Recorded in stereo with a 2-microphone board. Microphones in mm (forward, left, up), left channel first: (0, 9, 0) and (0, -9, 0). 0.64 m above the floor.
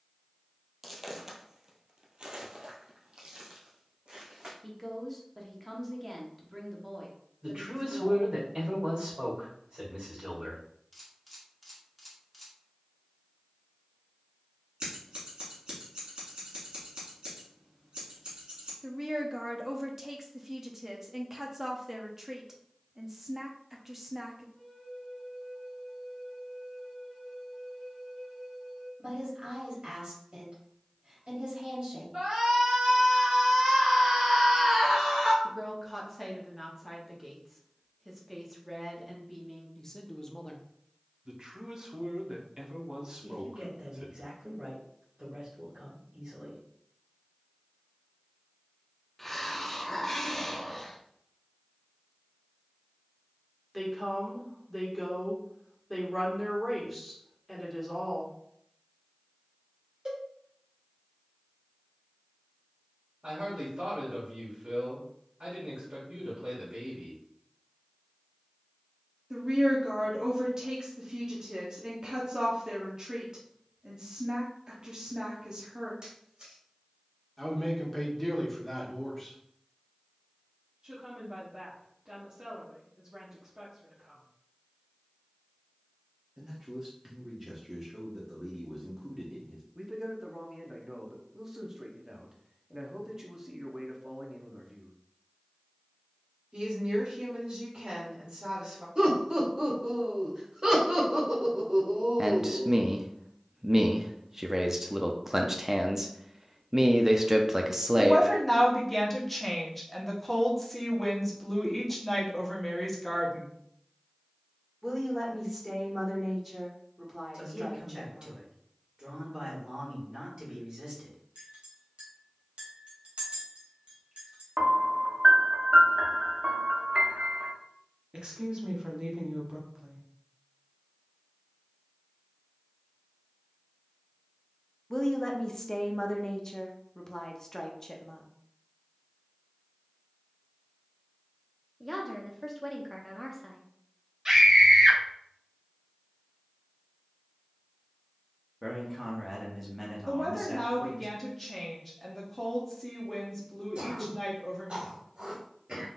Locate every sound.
0.8 s footsteps: 10° right (ahead or behind), 1.1 m; by 4.5 s 55° right (ahead or behind), 2 m
4.6 s a woman speaking: centre (ahead or behind), 1.0 m
7.4 s a man speaking: 55° right (ahead or behind), 2 m
10.9 s a camera shutter: 5° right (ahead or behind), 1.5 m
14.8 s scissors: 50° right (ahead or behind), 2 m
18.8 s a woman speaking: 20° right (ahead or behind), 0.6 m
24.6 s a flute: 15° left (ahead or behind), 1.2 m
29.0 s a woman speaking: 60° right (ahead or behind), 2.5 m
32.1 s a shout: 50° right (ahead or behind), 1.9 m
35.4 s a woman speaking: 10° right (ahead or behind), 1.1 m
39.8 s a man speaking: 25° left (ahead or behind), 0.7 m
41.2 s a man speaking: 40° right (ahead or behind), 0.9 m
43.2 s a man speaking: 40° right (ahead or behind), 1.6 m
49.2 s a hiss: 10° left (ahead or behind), 0.6 m
53.7 s a woman speaking: 5° right (ahead or behind), 1.7 m
60.0 s a cowbell: 60° right (ahead or behind), 2.5 m
63.2 s a man speaking: 70° right (ahead or behind), 2.0 m
69.3 s a woman speaking: 40° right (ahead or behind), 0.9 m
76.0 s a camera shutter: 45° right (ahead or behind), 2 m
77.4 s a man speaking: 10° left (ahead or behind), 1.4 m
80.8 s a woman speaking: 40° right (ahead or behind), 1.0 m
86.4 s a man speaking: 20° right (ahead or behind), 0.8 m
89.8 s a man speaking: 25° right (ahead or behind), 0.9 m
96.5 s a woman speaking: 65° right (ahead or behind), 2 m
99.0 s laughter: 50° right (ahead or behind), 2 m
102.2 s a man speaking: 20° right (ahead or behind), 0.5 m
108.0 s a woman speaking: 5° left (ahead or behind), 1.1 m
114.8 s a woman speaking: 10° right (ahead or behind), 1.8 m
117.3 s a man speaking: 40° right (ahead or behind), 2.5 m
121.3 s a clink: 85° right, 1.8 m
124.6 s a piano: 50° right (ahead or behind), 0.7 m
128.1 s a woman speaking: 45° right (ahead or behind), 1.2 m
134.9 s a woman speaking: 25° left (ahead or behind), 0.7 m
141.8 s a woman speaking: centre (ahead or behind), 0.6 m
144.2 s a scream: 40° right (ahead or behind), 1.3 m
148.6 s a man speaking: 5° left (ahead or behind), 1.2 m
150.1 s a woman speaking: centre (ahead or behind), 0.7 m
153.8 s throat clearing: 65° right (ahead or behind), 2.5 m